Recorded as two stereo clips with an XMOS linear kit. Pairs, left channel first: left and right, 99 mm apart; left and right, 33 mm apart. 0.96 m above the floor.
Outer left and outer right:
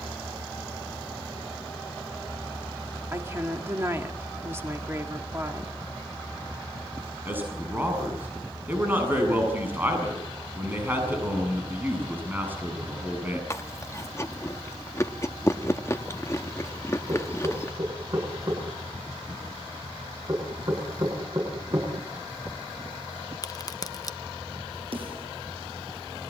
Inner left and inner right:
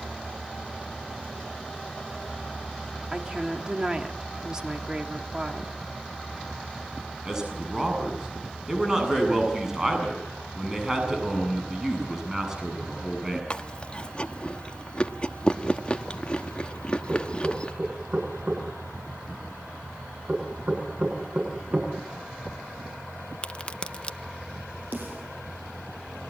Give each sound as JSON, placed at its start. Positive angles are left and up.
{"t": 3.1, "sound": "a woman speaking", "side_deg": -25, "distance_m": 2.5}
{"t": 7.2, "sound": "a man speaking", "side_deg": -20, "distance_m": 7.5}
{"t": 13.5, "sound": "chewing", "side_deg": 30, "distance_m": 1.2}
{"t": 17.1, "sound": "knocking", "side_deg": -45, "distance_m": 7.0}
{"t": 23.4, "sound": "a crack", "side_deg": 40, "distance_m": 0.6}
{"t": 24.9, "sound": "a snare drum", "side_deg": -65, "distance_m": 8.5}